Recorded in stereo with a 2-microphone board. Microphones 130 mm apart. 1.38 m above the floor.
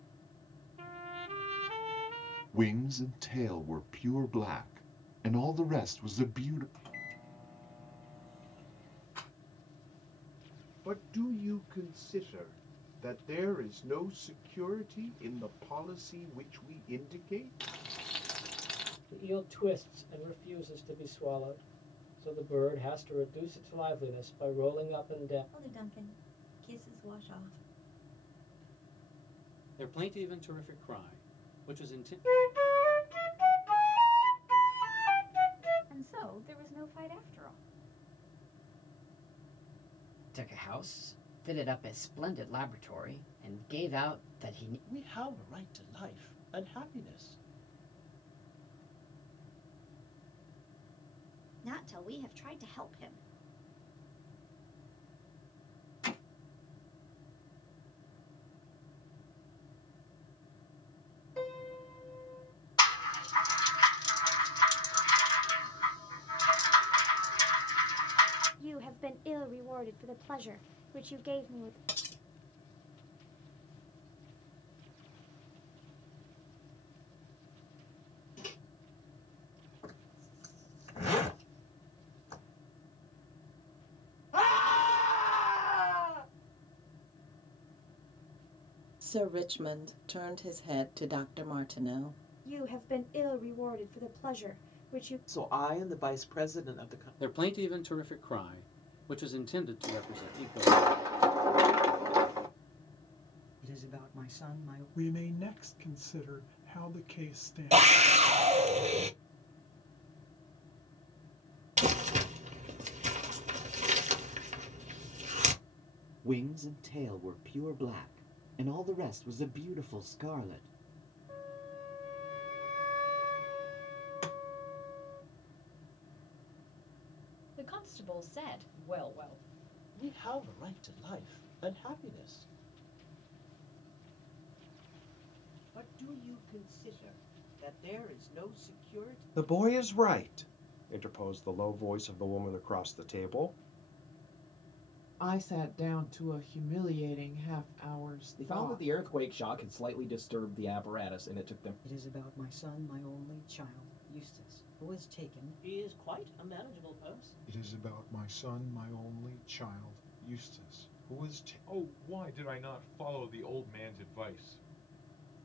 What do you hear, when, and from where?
0.8 s a trumpet: 55° right (ahead or behind), 0.5 m
2.5 s a man speaking: centre (ahead or behind), 0.9 m
6.7 s a microwave: centre (ahead or behind), 1.0 m
9.2 s a rattle: 15° left (ahead or behind), 1.4 m
10.8 s a man speaking: 10° right (ahead or behind), 0.6 m
17.6 s frying: 5° left (ahead or behind), 0.6 m
19.1 s a man speaking: 75° left (ahead or behind), 1.3 m
25.5 s a woman speaking: 85° left, 1.4 m
29.8 s a man speaking: 65° left (ahead or behind), 0.8 m
32.2 s a flute: 15° left (ahead or behind), 0.6 m
35.9 s a woman speaking: 20° right (ahead or behind), 0.7 m
40.3 s a man speaking: 85° left, 1.4 m
44.9 s a man speaking: 5° left (ahead or behind), 1.0 m
51.6 s a woman speaking: 5° left (ahead or behind), 0.9 m
56.0 s hammering: 35° left (ahead or behind), 1.4 m
61.4 s a piano: 5° left (ahead or behind), 1.0 m
62.8 s a rattle: 35° left (ahead or behind), 1.4 m
68.6 s a woman speaking: 10° right (ahead or behind), 0.6 m
71.9 s cutlery clinking: 15° left (ahead or behind), 0.9 m
78.4 s a microwave: 90° left, 1.2 m
79.8 s a zipper: 55° left (ahead or behind), 1.7 m
84.3 s a scream: 65° left (ahead or behind), 1.2 m
89.0 s a woman speaking: 45° right (ahead or behind), 0.5 m
92.5 s a woman speaking: 85° left, 1.2 m
95.3 s a woman speaking: 25° left (ahead or behind), 0.9 m
97.2 s a man speaking: 40° left (ahead or behind), 0.7 m
99.8 s a dropped coin: 20° right (ahead or behind), 1.0 m
103.6 s a man speaking: 10° left (ahead or behind), 1.2 m
105.0 s a man speaking: 55° left (ahead or behind), 1.1 m
107.7 s a scream: 55° right (ahead or behind), 0.7 m
111.8 s crumpling: 70° right (ahead or behind), 0.6 m
116.2 s a man speaking: 65° right (ahead or behind), 0.5 m
121.3 s a flute: 30° right (ahead or behind), 1.3 m
124.2 s chopping: 55° left (ahead or behind), 0.9 m
127.6 s a woman speaking: 55° left (ahead or behind), 1.0 m
129.9 s a man speaking: 30° left (ahead or behind), 0.9 m
135.7 s a man speaking: 45° left (ahead or behind), 1.1 m
139.4 s a man speaking: 55° left (ahead or behind), 0.5 m
145.2 s a woman speaking: 75° left (ahead or behind), 0.6 m
148.4 s a man speaking: 40° left (ahead or behind), 0.5 m
151.8 s a man speaking: 30° left (ahead or behind), 1.0 m
155.6 s a man speaking: 75° left (ahead or behind), 1.3 m
157.5 s a man speaking: 60° left (ahead or behind), 0.9 m
161.7 s a man speaking: 15° left (ahead or behind), 1.0 m